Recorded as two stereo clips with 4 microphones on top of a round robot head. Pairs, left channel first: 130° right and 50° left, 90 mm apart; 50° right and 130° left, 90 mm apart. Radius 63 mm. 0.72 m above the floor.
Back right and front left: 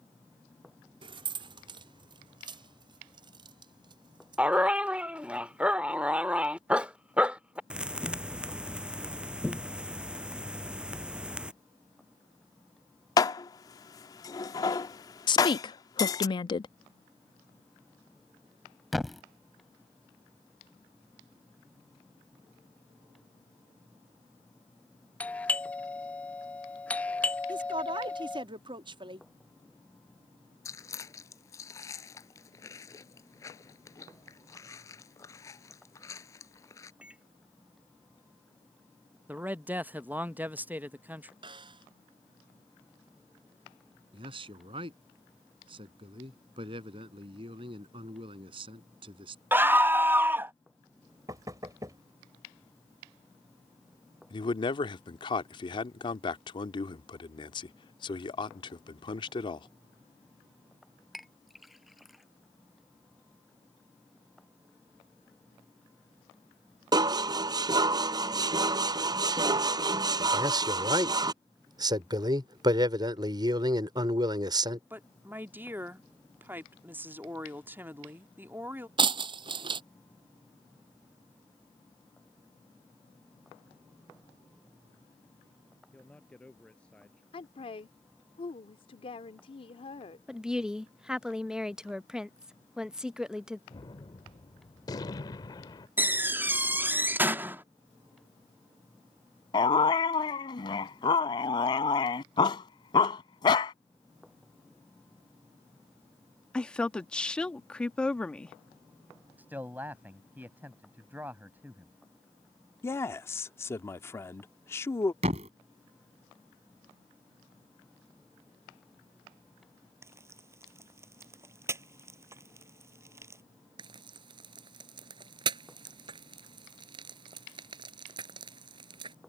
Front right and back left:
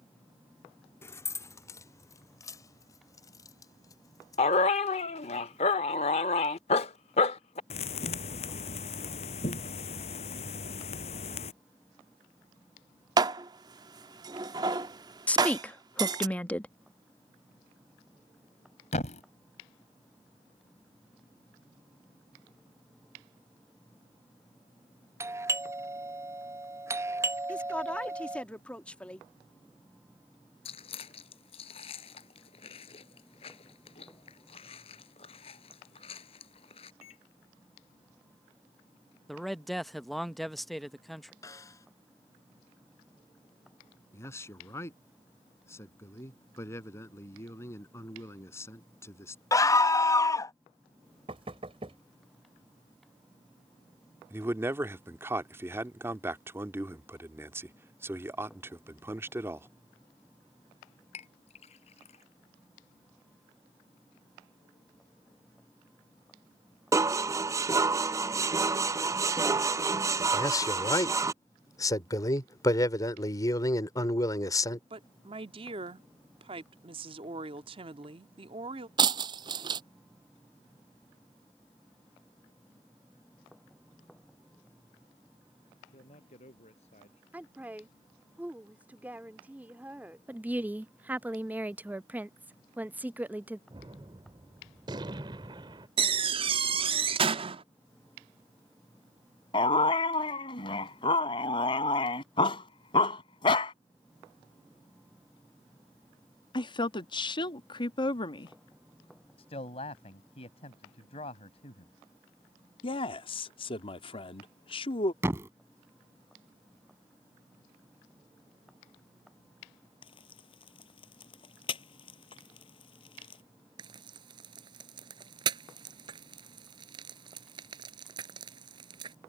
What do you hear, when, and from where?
1.0 s keys jangling: 15° left; by 5.4 s 5° left
4.4 s a dog barking: 30° right
7.7 s a thud: 30° right
13.2 s dishes clattering: straight behind
15.3 s a woman speaking: 120° right
18.9 s a thud: 40° right
25.2 s a doorbell: 165° left
27.5 s a woman speaking: 30° left
30.6 s chewing: 75° right
37.0 s a microwave: 30° right
39.3 s a man speaking: 40° left
41.4 s a snare drum: 10° left
44.1 s a man speaking: 15° left
49.5 s a scream: 10° right
51.3 s knocking: 105° left
54.3 s a man speaking: 165° right
61.1 s a clink: 40° right
66.9 s dishes clattering: 80° left
70.3 s a man speaking: 5° left
74.9 s a woman speaking: 115° left
79.0 s breaking glass: 90° left
85.9 s a man speaking: 55° right
87.3 s a woman speaking: 155° right
90.3 s a woman speaking: 110° left
93.7 s a gunshot: straight behind
96.0 s a door slam: 115° left
99.5 s a dog barking: 90° right
106.5 s a woman speaking: 55° right
109.4 s a man speaking: 25° right
112.8 s a man speaking: 70° right
115.2 s a thud: 65° left
120.0 s frying: 15° right
123.8 s frying: 90° left